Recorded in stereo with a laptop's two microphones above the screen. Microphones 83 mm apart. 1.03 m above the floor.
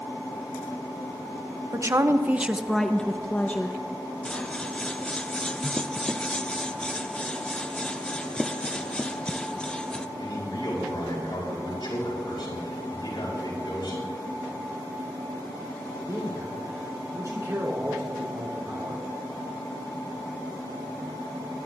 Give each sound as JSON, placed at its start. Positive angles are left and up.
{"t": 1.7, "sound": "a woman speaking", "side_deg": -40, "distance_m": 0.6}
{"t": 4.2, "sound": "scissors", "side_deg": 10, "distance_m": 0.5}
{"t": 10.2, "sound": "a man speaking", "side_deg": 80, "distance_m": 4.5}
{"t": 16.1, "sound": "a man speaking", "side_deg": -40, "distance_m": 3.0}